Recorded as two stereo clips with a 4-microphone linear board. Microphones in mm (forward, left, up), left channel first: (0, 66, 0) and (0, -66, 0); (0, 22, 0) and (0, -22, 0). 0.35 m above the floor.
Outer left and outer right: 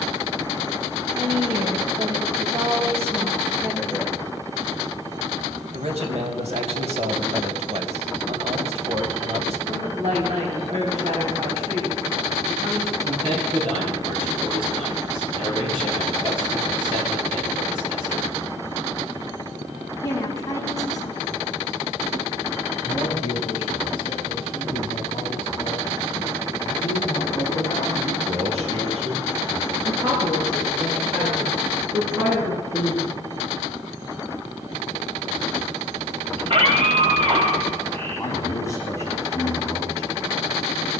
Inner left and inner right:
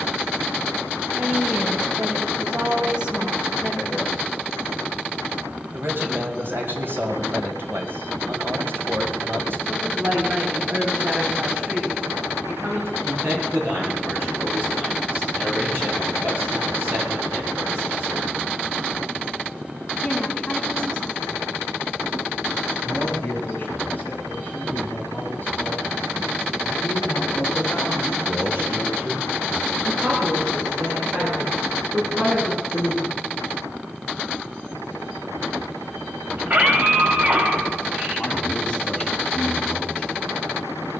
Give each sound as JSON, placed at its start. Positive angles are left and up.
{"t": 1.1, "sound": "a woman speaking", "side_deg": -40, "distance_m": 3.0}
{"t": 5.7, "sound": "a man speaking", "side_deg": -55, "distance_m": 2.0}
{"t": 9.7, "sound": "a woman speaking", "side_deg": -55, "distance_m": 2.5}
{"t": 13.0, "sound": "a man speaking", "side_deg": -40, "distance_m": 5.5}
{"t": 20.0, "sound": "a woman speaking", "side_deg": 25, "distance_m": 2.5}
{"t": 22.9, "sound": "a man speaking", "side_deg": 45, "distance_m": 2.0}
{"t": 28.2, "sound": "a man speaking", "side_deg": -50, "distance_m": 1.6}
{"t": 29.8, "sound": "a woman speaking", "side_deg": -30, "distance_m": 4.5}
{"t": 36.4, "sound": "a scream", "side_deg": -45, "distance_m": 2.5}
{"t": 38.2, "sound": "a man speaking", "side_deg": 25, "distance_m": 1.9}